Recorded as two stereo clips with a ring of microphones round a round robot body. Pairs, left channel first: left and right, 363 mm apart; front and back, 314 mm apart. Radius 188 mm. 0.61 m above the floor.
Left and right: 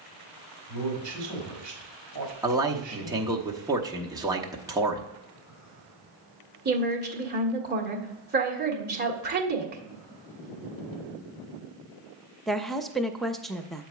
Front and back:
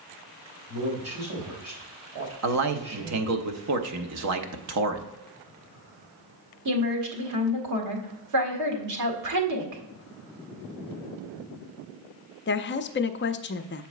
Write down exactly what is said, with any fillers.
A life entangled with fortune is like a torrent. He emerged behind the corner, for I heard him shout, "Prendick!" There has been a question of that.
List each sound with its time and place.
0.7 s a man speaking: 135° right, 3.5 m
2.4 s a man speaking: 170° right, 0.9 m
6.7 s a woman speaking: 150° right, 1.7 m
12.5 s a woman speaking: straight ahead, 0.6 m